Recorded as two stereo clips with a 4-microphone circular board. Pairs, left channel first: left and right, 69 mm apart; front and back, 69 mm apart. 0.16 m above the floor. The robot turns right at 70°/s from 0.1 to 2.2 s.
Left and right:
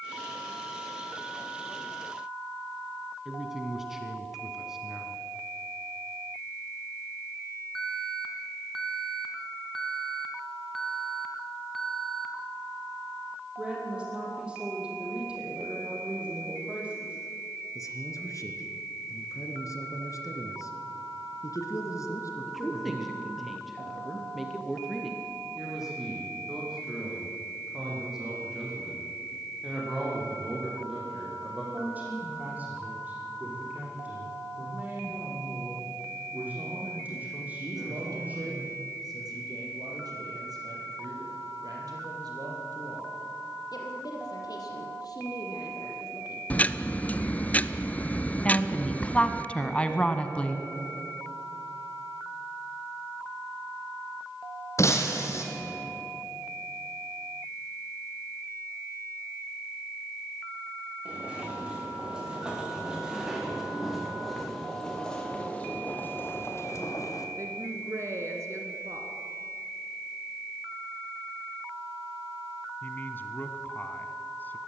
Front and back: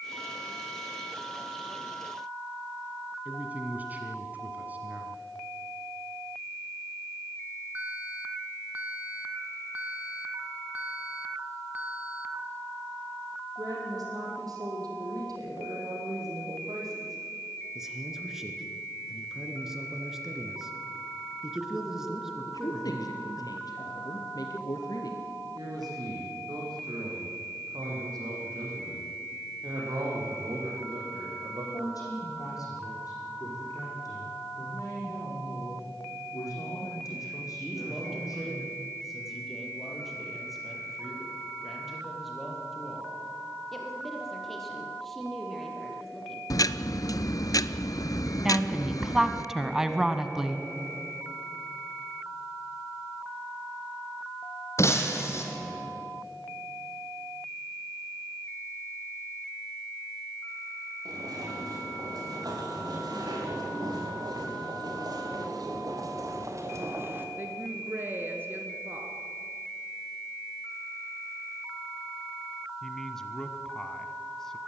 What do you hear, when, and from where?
3.2 s a man speaking: 165° right, 1.3 m
7.8 s an alarm: 170° left, 1.7 m
13.6 s a woman speaking: 165° right, 4.5 m
17.8 s a man speaking: 100° left, 2.5 m
22.5 s a man speaking: straight ahead, 3 m
25.6 s a man speaking: 175° right, 7 m
31.7 s a woman speaking: 25° right, 7 m
37.6 s a man speaking: 90° right, 5 m
43.7 s a woman speaking: 85° left, 3.5 m
46.5 s ticking: 20° left, 0.5 m
48.5 s a woman speaking: 110° left, 1.2 m
54.8 s breaking glass: 45° left, 2.5 m
61.0 s footsteps: 165° right, 8.5 m; by 67.3 s 120° left, 3 m
67.4 s a woman speaking: 125° right, 2 m
72.8 s a man speaking: 75° left, 1.1 m